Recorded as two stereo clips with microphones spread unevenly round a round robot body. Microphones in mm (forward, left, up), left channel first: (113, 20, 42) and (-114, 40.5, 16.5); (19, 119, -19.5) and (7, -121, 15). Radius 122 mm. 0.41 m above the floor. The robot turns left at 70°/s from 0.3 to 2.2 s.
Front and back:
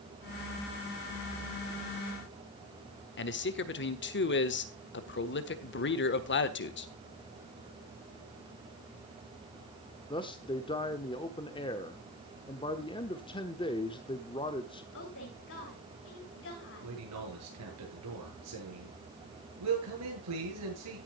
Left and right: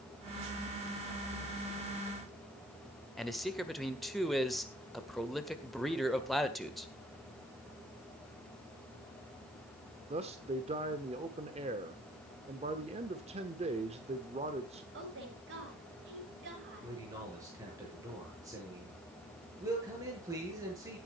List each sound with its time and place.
3.2 s a man speaking: 5° left, 1.5 m
10.1 s a man speaking: 55° right, 1.3 m
14.9 s a woman speaking: 50° right, 8 m
16.8 s a man speaking: 170° right, 8 m